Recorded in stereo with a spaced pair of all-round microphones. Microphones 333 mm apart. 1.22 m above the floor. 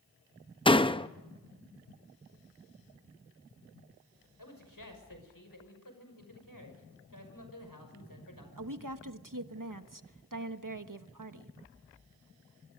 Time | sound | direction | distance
0.7 | a door slam | 15° left (ahead or behind) | 0.6 m
4.4 | a man speaking | 80° left | 6 m
8.6 | a woman speaking | 70° right (ahead or behind) | 1.2 m